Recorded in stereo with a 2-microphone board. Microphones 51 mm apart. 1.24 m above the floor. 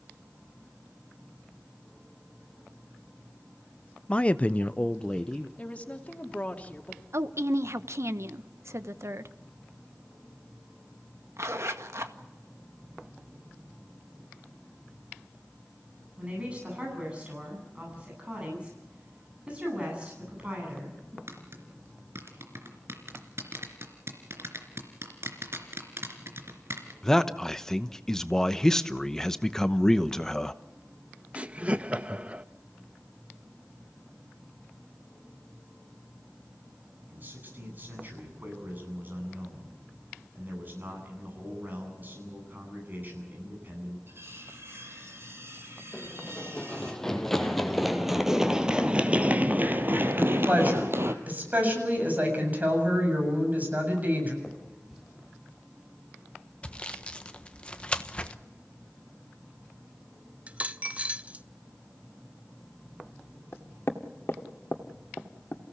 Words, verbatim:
My opinion, old lady. There is nothing abroad here but... Oh, Annie, how can you? Said the third. When they reached the hardware store opposite Codding's, Mister West, the proprietor, That, I think, is why history has become real to her. In the sixteenth century, Quakerism was unknown, and there was not in the whole realm a single congregation independent. Pleasure, especially as I can tell her your wound is not in danger.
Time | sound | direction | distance
4.1 | a man speaking | 20° left (ahead or behind) | 0.7 m
5.6 | a woman speaking | 25° left (ahead or behind) | 2.5 m
7.1 | a woman speaking | 65° right (ahead or behind) | 1.0 m
11.4 | a zipper | 65° right (ahead or behind) | 1.6 m
16.2 | a woman speaking | 25° right (ahead or behind) | 9.5 m
21.3 | tapping | 55° right (ahead or behind) | 3.5 m
27.0 | a man speaking | 10° left (ahead or behind) | 0.9 m
31.4 | laughter | 25° right (ahead or behind) | 1.0 m
37.1 | a man speaking | 40° right (ahead or behind) | 9 m
44.1 | cutlery clinking | 55° right (ahead or behind) | 6 m
45.9 | running footsteps | 20° left (ahead or behind) | 3 m
50.1 | a woman speaking | 35° right (ahead or behind) | 7.5 m
54.4 | a finger snap | 10° right (ahead or behind) | 4.5 m
56.6 | sawing | 25° left (ahead or behind) | 1.2 m
60.5 | a dropped coin | 25° right (ahead or behind) | 0.6 m
63.5 | knocking | 50° left (ahead or behind) | 2 m